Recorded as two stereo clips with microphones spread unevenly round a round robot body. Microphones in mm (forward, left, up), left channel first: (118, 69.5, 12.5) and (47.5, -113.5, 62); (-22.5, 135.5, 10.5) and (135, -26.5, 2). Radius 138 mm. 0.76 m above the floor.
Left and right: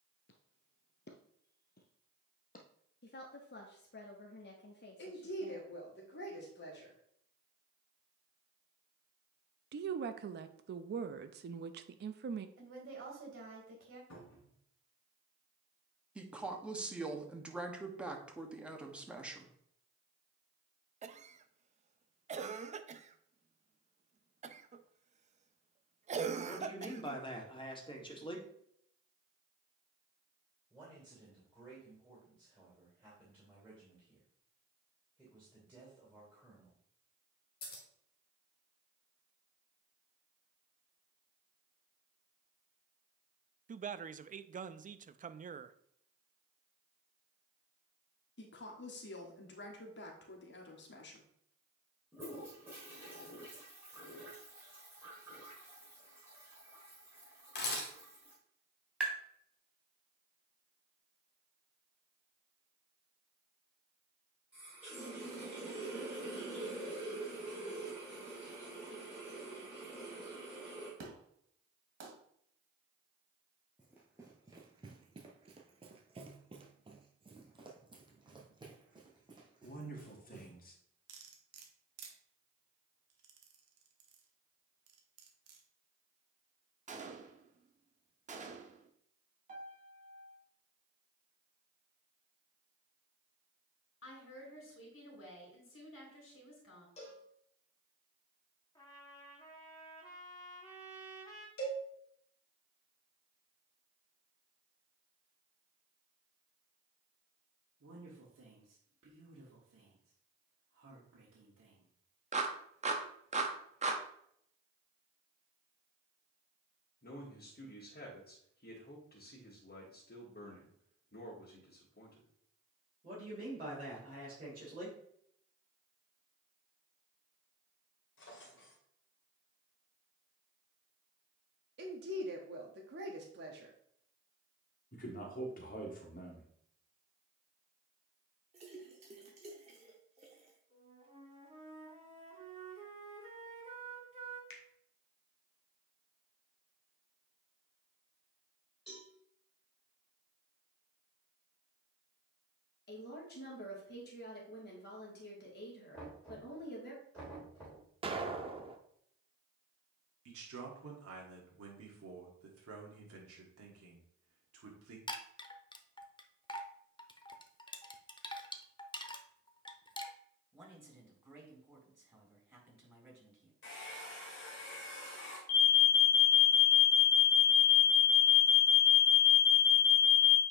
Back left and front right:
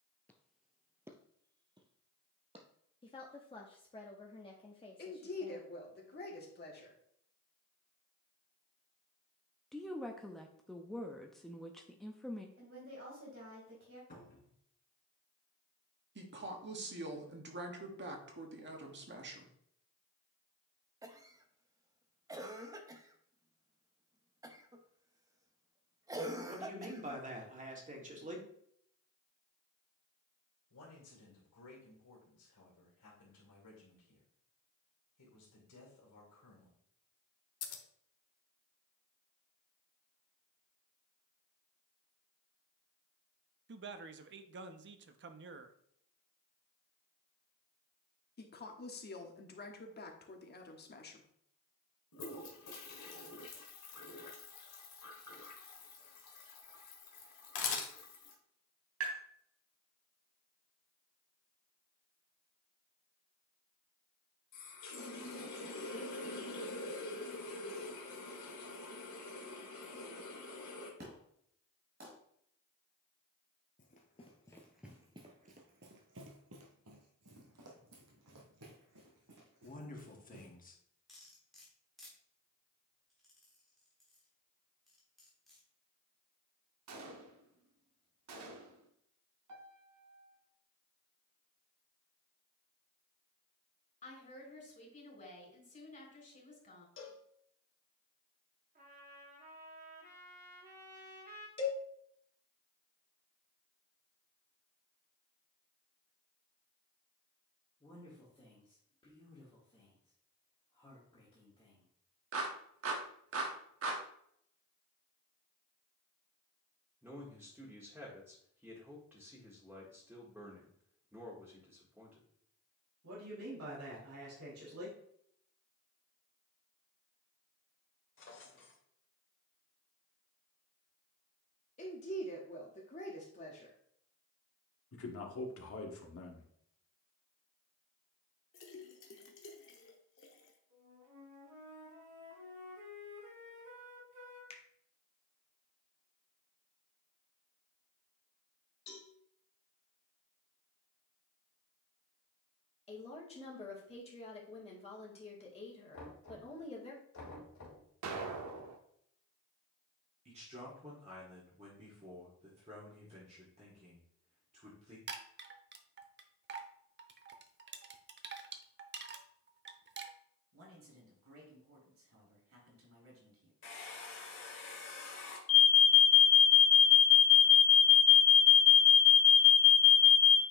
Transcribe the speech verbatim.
He felt the flush spread over her neck and face. Indeed it will, the greatest pleasure. Do you recollect the words in which the information... And when they also died, the care... He caught Lucille and dragged her back toward the atom smasher. What do you mean by that? I asked anxiously. One incident of great importance, however, happened to my regiment here. It was the death of our colonel. Two batteries of eight guns each have come nearer. He caught Lucille and dragged her back toward the atom smasher. Wonderful things. I heard her sweeping away, and soon after she was gone. Wonderful things, beautiful things, heartbreaking things. Knowing his studious habits, he had hoped to see his light still burning, nor was he disappointed. What do you mean by that? I asked anxiously. Indeed it will, the greatest pleasure. We could not hope to hide from them. A large number of patriotic women volunteered to aid her, but only a very... Each dropped one eyelid when before the throne he ventured thinking, 'twould please... One incident of great importance, however, happened to my regiment here.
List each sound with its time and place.
0.3 s footsteps: 55° left, 0.9 m; by 2.7 s 15° left, 1.8 m
3.0 s a woman speaking: 65° left, 0.9 m
5.0 s a woman speaking: 90° left, 2 m
9.7 s a woman speaking: 135° right, 0.5 m
12.6 s a woman speaking: 95° right, 3.5 m
14.1 s a cupboard door: 85° left, 2.5 m
16.1 s a woman speaking: 20° right, 1.4 m
21.0 s a cough: 80° right, 0.6 m
26.4 s a man speaking: 10° left, 1.8 m
30.7 s a man speaking: 160° left, 2.5 m
37.6 s scissors: 125° left, 1.2 m
43.7 s a man speaking: 55° right, 0.6 m
48.4 s a woman speaking: 90° left, 1.3 m
52.1 s a toilet flushing: 165° left, 1.4 m
57.5 s a camera shutter: 110° left, 1.6 m
59.0 s tapping: 25° right, 3.5 m
64.5 s a running tap: 160° left, 2.0 m
71.0 s an explosion: 105° right, 2 m
73.8 s running footsteps: 175° left, 1.1 m; by 80.5 s 45° right, 3.5 m
79.6 s a man speaking: 85° left, 1.6 m
81.1 s cutlery clinking: 135° right, 1.0 m
86.9 s a gunshot: 55° right, 1.1 m
89.5 s a piano: 70° right, 1.5 m
94.0 s a woman speaking: 80° left, 3.5 m
97.0 s a cowbell: 115° left, 1.4 m
98.8 s a trumpet: straight ahead, 2 m
101.6 s a cowbell: 75° left, 3 m
107.8 s a man speaking: 150° right, 1.6 m
112.3 s a clap: 50° right, 1.2 m
117.0 s a man speaking: 35° left, 1.7 m
123.0 s a man speaking: 65° right, 3 m
128.2 s a drawer: 105° left, 2 m
131.8 s a woman speaking: 160° right, 1.0 m
134.9 s a man speaking: 115° left, 1.5 m
138.5 s a splash: 175° right, 0.7 m
140.7 s a flute: 55° right, 2.5 m
144.5 s a finger snap: 70° left, 1.2 m
148.9 s a cowbell: 150° left, 3.5 m
152.9 s a woman speaking: 75° left, 2 m
155.9 s knocking: 150° left, 3 m
158.0 s an explosion: 45° right, 0.8 m
160.2 s a man speaking: 110° right, 1.6 m
165.1 s a chime: 5° right, 0.8 m
170.5 s a man speaking: 30° right, 4 m
173.6 s a hair dryer: 105° left, 2.5 m
175.5 s an alarm: 115° left, 0.8 m